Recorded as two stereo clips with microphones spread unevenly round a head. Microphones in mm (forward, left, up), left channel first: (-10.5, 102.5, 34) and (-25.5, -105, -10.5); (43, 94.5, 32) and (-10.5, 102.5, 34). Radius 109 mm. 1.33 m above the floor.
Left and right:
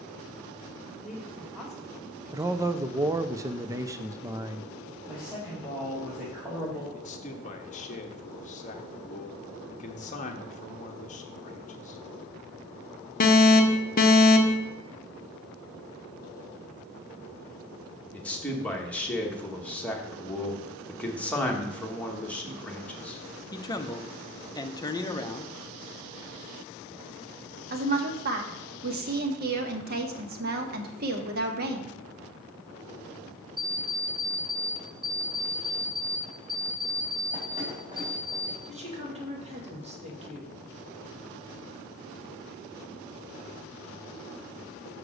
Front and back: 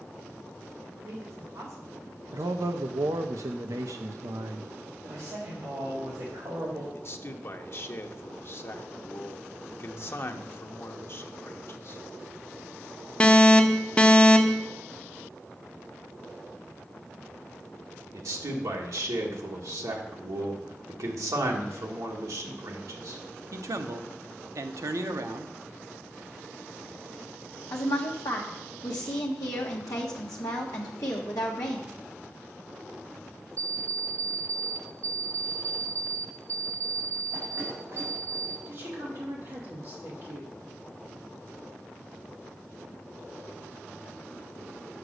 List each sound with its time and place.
0.8 s a woman speaking: 175° left, 3 m
2.3 s a man speaking: 165° right, 0.5 m
5.1 s a man speaking: 175° right, 2.5 m
6.9 s a man speaking: 25° left, 1.0 m
13.2 s an alarm: 45° left, 0.9 m
18.1 s a man speaking: 170° left, 1.5 m
23.5 s a man speaking: 155° left, 0.8 m
27.7 s a woman speaking: 45° right, 1.1 m
33.6 s an alarm clock: 165° right, 3.5 m
38.6 s a woman speaking: 150° right, 2 m